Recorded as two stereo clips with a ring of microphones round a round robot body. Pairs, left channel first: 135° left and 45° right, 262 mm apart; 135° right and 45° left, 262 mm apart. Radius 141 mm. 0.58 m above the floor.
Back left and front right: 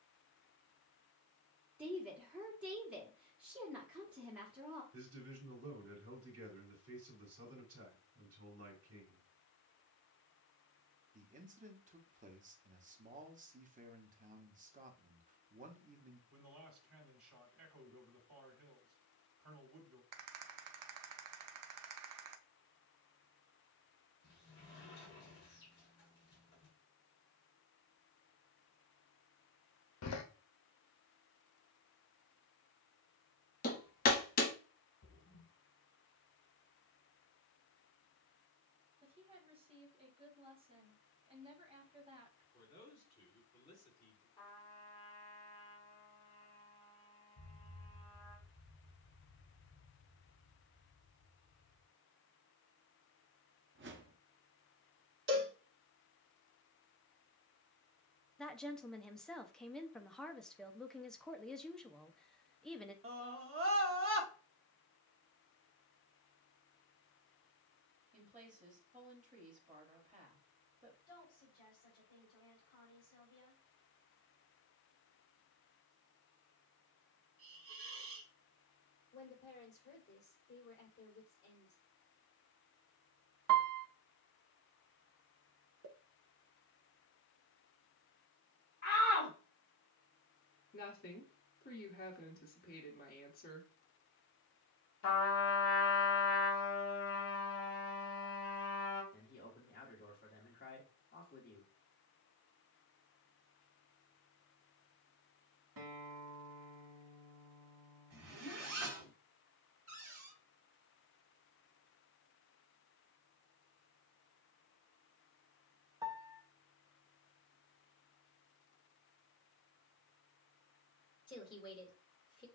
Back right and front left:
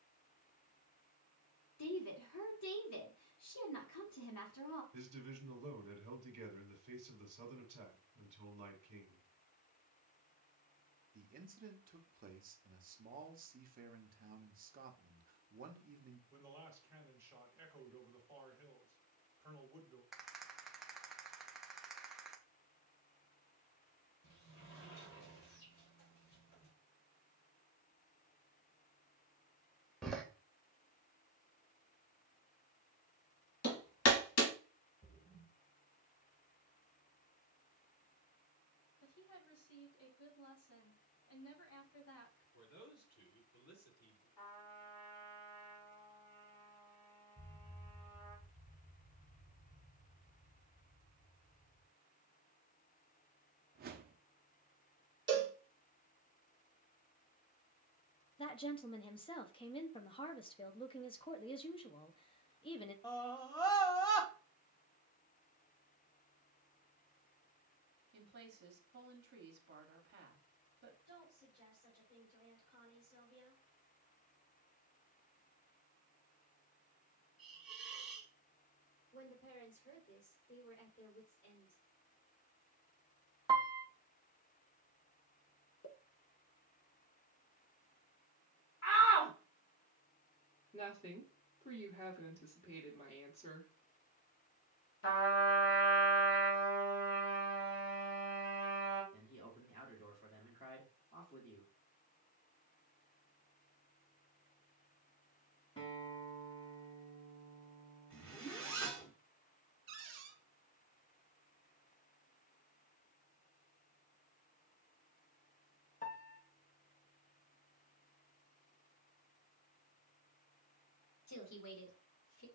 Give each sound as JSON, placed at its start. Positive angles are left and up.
{"t": 1.8, "sound": "a woman speaking", "azimuth_deg": -130, "distance_m": 1.2}
{"t": 4.9, "sound": "a man speaking", "azimuth_deg": -15, "distance_m": 2.0}
{"t": 11.1, "sound": "a man speaking", "azimuth_deg": 0, "distance_m": 0.9}
{"t": 16.3, "sound": "a man speaking", "azimuth_deg": -35, "distance_m": 2.5}
{"t": 20.1, "sound": "a rattle", "azimuth_deg": -45, "distance_m": 0.6}
{"t": 24.2, "sound": "a sliding door", "azimuth_deg": -175, "distance_m": 3.0}
{"t": 30.0, "sound": "a door slam", "azimuth_deg": 135, "distance_m": 0.9}
{"t": 33.6, "sound": "hammering", "azimuth_deg": -165, "distance_m": 1.2}
{"t": 35.0, "sound": "a splash", "azimuth_deg": 160, "distance_m": 1.5}
{"t": 39.0, "sound": "a woman speaking", "azimuth_deg": -110, "distance_m": 1.4}
{"t": 42.5, "sound": "a man speaking", "azimuth_deg": -160, "distance_m": 2.5}
{"t": 44.4, "sound": "a trumpet", "azimuth_deg": -150, "distance_m": 1.6}
{"t": 47.4, "sound": "an explosion", "azimuth_deg": 165, "distance_m": 2.5}
{"t": 53.8, "sound": "a whoosh", "azimuth_deg": -5, "distance_m": 0.7}
{"t": 55.3, "sound": "a cowbell", "azimuth_deg": -25, "distance_m": 1.6}
{"t": 58.4, "sound": "a woman speaking", "azimuth_deg": -140, "distance_m": 0.6}
{"t": 63.0, "sound": "a scream", "azimuth_deg": -65, "distance_m": 1.4}
{"t": 68.1, "sound": "a woman speaking", "azimuth_deg": 10, "distance_m": 1.6}
{"t": 71.1, "sound": "a woman speaking", "azimuth_deg": 175, "distance_m": 3.5}
{"t": 77.4, "sound": "a hiss", "azimuth_deg": -45, "distance_m": 1.3}
{"t": 79.1, "sound": "a woman speaking", "azimuth_deg": -175, "distance_m": 2.5}
{"t": 83.5, "sound": "a piano", "azimuth_deg": -30, "distance_m": 0.6}
{"t": 85.8, "sound": "a pop", "azimuth_deg": -90, "distance_m": 0.6}
{"t": 88.8, "sound": "a shout", "azimuth_deg": -175, "distance_m": 2.5}
{"t": 90.7, "sound": "a woman speaking", "azimuth_deg": 170, "distance_m": 1.4}
{"t": 95.0, "sound": "a trumpet", "azimuth_deg": 180, "distance_m": 1.5}
{"t": 99.1, "sound": "a man speaking", "azimuth_deg": 175, "distance_m": 1.4}
{"t": 105.8, "sound": "a guitar", "azimuth_deg": -65, "distance_m": 1.2}
{"t": 108.1, "sound": "a zipper", "azimuth_deg": -50, "distance_m": 2.5}
{"t": 109.9, "sound": "a cupboard door", "azimuth_deg": 10, "distance_m": 1.5}
{"t": 116.0, "sound": "a piano", "azimuth_deg": -110, "distance_m": 0.6}
{"t": 121.3, "sound": "a woman speaking", "azimuth_deg": -155, "distance_m": 1.7}